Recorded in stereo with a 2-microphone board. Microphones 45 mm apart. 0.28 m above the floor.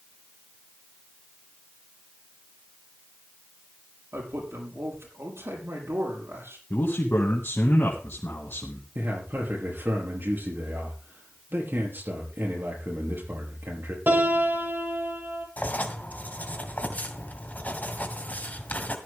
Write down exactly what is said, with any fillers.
I put them both outside my door last. You will see Bernard soon enough, Miss Malleson. Yeah, perfectly firm and juicy they are. They can't stop any like them in this part of the country.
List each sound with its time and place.
4.1 s a man speaking: 80° right, 6.5 m
6.7 s a man speaking: 60° left (ahead or behind), 2 m
8.9 s a man speaking: 60° right (ahead or behind), 6 m
14.1 s a piano: 50° right (ahead or behind), 3 m
15.6 s writing: 40° left (ahead or behind), 2 m